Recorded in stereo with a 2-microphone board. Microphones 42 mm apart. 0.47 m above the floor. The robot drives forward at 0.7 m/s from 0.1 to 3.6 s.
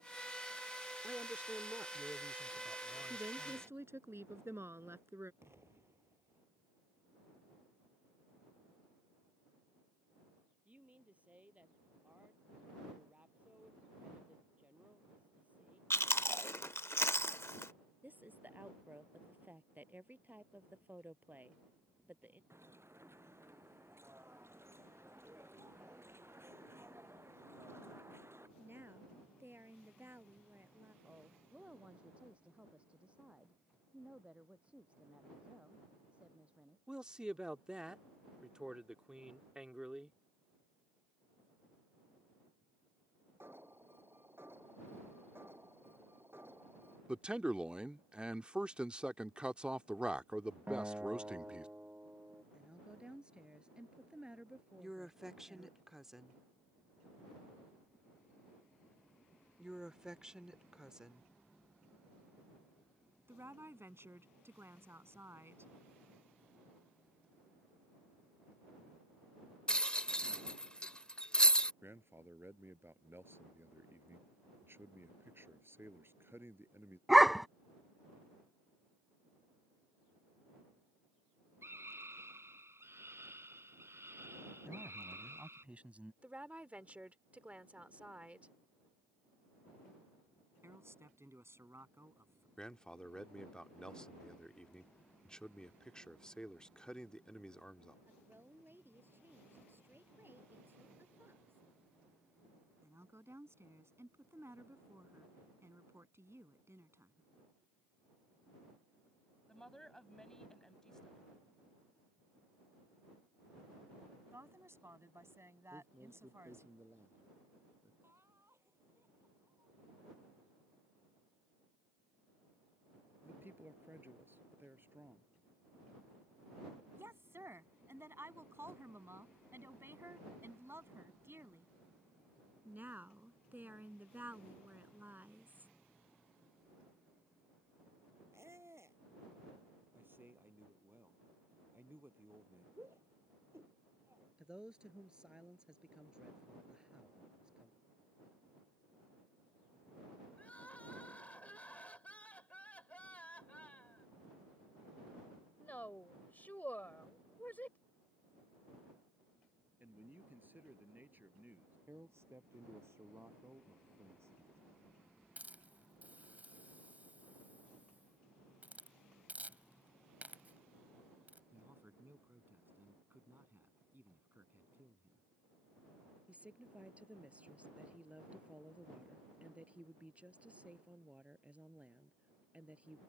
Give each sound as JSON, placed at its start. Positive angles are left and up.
{"t": 1.0, "sound": "a man speaking", "side_deg": -40}
{"t": 3.1, "sound": "a woman speaking", "side_deg": -70}
{"t": 5.4, "sound": "an explosion", "side_deg": -75}
{"t": 10.7, "sound": "a man speaking", "side_deg": -40}
{"t": 15.9, "sound": "chewing", "side_deg": 70}
{"t": 18.0, "sound": "a woman speaking", "side_deg": -45}
{"t": 22.5, "sound": "a bird", "side_deg": -75}
{"t": 28.6, "sound": "a woman speaking", "side_deg": -60}
{"t": 31.1, "sound": "a woman speaking", "side_deg": -30}
{"t": 36.9, "sound": "a man speaking", "side_deg": -20}
{"t": 43.4, "sound": "an alarm", "side_deg": -60}
{"t": 47.1, "sound": "a man speaking", "side_deg": -25}
{"t": 50.7, "sound": "a guitar", "side_deg": -45}
{"t": 52.5, "sound": "a woman speaking", "side_deg": -25}
{"t": 54.8, "sound": "a woman speaking", "side_deg": -10}
{"t": 59.6, "sound": "a woman speaking", "side_deg": -15}
{"t": 63.3, "sound": "a woman speaking", "side_deg": -60}
{"t": 69.7, "sound": "a rattle", "side_deg": 20}
{"t": 71.8, "sound": "a man speaking", "side_deg": -55}
{"t": 77.1, "sound": "a dog barking", "side_deg": -5}
{"t": 81.6, "sound": "a scream", "side_deg": -75}
{"t": 84.7, "sound": "a man speaking", "side_deg": -25}
{"t": 86.2, "sound": "a woman speaking", "side_deg": -35}
{"t": 90.6, "sound": "a man speaking", "side_deg": -75}
{"t": 92.6, "sound": "a man speaking", "side_deg": 20}
{"t": 98.1, "sound": "a woman speaking", "side_deg": -60}
{"t": 102.8, "sound": "a woman speaking", "side_deg": -75}
{"t": 109.5, "sound": "a woman speaking", "side_deg": 15}
{"t": 114.3, "sound": "a woman speaking", "side_deg": -75}
{"t": 115.7, "sound": "a man speaking", "side_deg": -80}
{"t": 118.0, "sound": "laughter", "side_deg": -65}
{"t": 123.2, "sound": "a man speaking", "side_deg": -55}
{"t": 127.0, "sound": "a woman speaking", "side_deg": -65}
{"t": 132.7, "sound": "a woman speaking", "side_deg": -40}
{"t": 138.3, "sound": "a squeak", "side_deg": -90}
{"t": 139.9, "sound": "a man speaking", "side_deg": -55}
{"t": 142.8, "sound": "a shout", "side_deg": -75}
{"t": 144.4, "sound": "a man speaking", "side_deg": -25}
{"t": 150.4, "sound": "crying", "side_deg": 35}
{"t": 155.6, "sound": "a woman speaking", "side_deg": 45}
{"t": 159.8, "sound": "a man speaking", "side_deg": -45}
{"t": 161.9, "sound": "a man speaking", "side_deg": -75}
{"t": 165.4, "sound": "a hiss", "side_deg": -35}
{"t": 171.5, "sound": "a man speaking", "side_deg": -50}
{"t": 176.3, "sound": "a woman speaking", "side_deg": -35}